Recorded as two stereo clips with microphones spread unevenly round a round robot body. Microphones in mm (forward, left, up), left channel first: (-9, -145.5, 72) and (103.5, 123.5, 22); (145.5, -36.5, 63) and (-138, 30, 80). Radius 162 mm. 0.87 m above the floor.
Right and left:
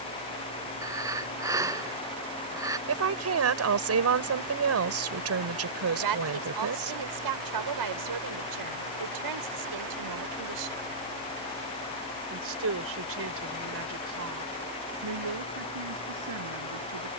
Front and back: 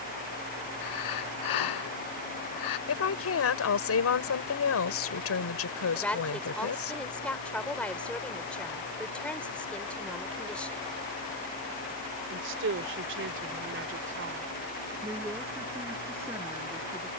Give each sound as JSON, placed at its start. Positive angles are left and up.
{"t": 0.8, "sound": "breathing", "azimuth_deg": -15}
{"t": 2.9, "sound": "a woman speaking", "azimuth_deg": 30}
{"t": 6.0, "sound": "a woman speaking", "azimuth_deg": 75}
{"t": 12.3, "sound": "a woman speaking", "azimuth_deg": 115}
{"t": 15.0, "sound": "a woman speaking", "azimuth_deg": 85}